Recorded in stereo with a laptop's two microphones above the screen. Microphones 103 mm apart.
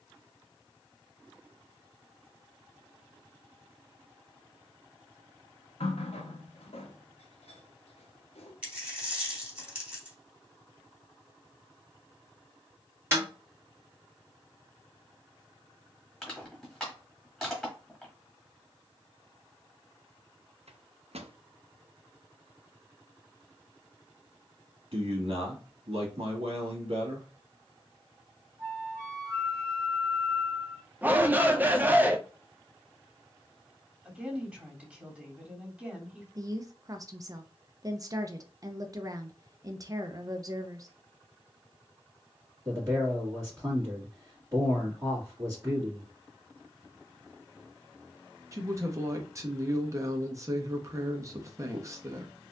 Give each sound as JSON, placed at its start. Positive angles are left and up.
{"t": 5.8, "sound": "a running tap", "side_deg": 75, "distance_m": 0.7}
{"t": 8.6, "sound": "a dropped coin", "side_deg": -15, "distance_m": 2.5}
{"t": 13.1, "sound": "a snare drum", "side_deg": -25, "distance_m": 2.0}
{"t": 16.2, "sound": "crushing", "side_deg": 5, "distance_m": 1.4}
{"t": 20.7, "sound": "a microwave", "side_deg": -80, "distance_m": 0.5}
{"t": 24.9, "sound": "a man speaking", "side_deg": -65, "distance_m": 1.9}
{"t": 28.6, "sound": "a flute", "side_deg": -30, "distance_m": 2.0}
{"t": 31.0, "sound": "a shout", "side_deg": -20, "distance_m": 0.5}
{"t": 34.0, "sound": "a woman speaking", "side_deg": -10, "distance_m": 2.5}
{"t": 36.4, "sound": "a woman speaking", "side_deg": -35, "distance_m": 0.5}
{"t": 42.6, "sound": "a man speaking", "side_deg": -30, "distance_m": 1.8}
{"t": 48.5, "sound": "a woman speaking", "side_deg": -30, "distance_m": 1.1}